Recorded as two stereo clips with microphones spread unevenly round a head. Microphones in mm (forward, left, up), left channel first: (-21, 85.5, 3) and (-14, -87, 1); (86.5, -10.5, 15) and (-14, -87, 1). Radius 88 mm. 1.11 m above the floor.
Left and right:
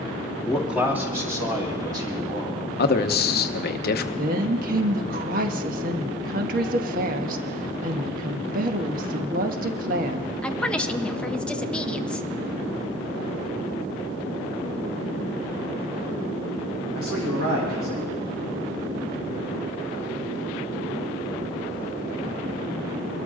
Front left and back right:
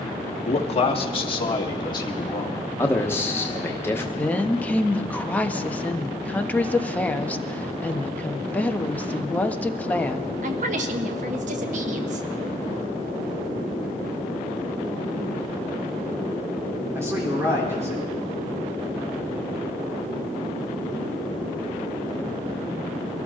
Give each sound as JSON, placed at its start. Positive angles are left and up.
{"t": 0.5, "sound": "a man speaking", "azimuth_deg": 0, "distance_m": 1.6}
{"t": 2.8, "sound": "a man speaking", "azimuth_deg": 115, "distance_m": 0.9}
{"t": 4.2, "sound": "a woman speaking", "azimuth_deg": -40, "distance_m": 1.2}
{"t": 10.4, "sound": "a woman speaking", "azimuth_deg": 175, "distance_m": 1.0}
{"t": 16.9, "sound": "a man speaking", "azimuth_deg": -75, "distance_m": 3.5}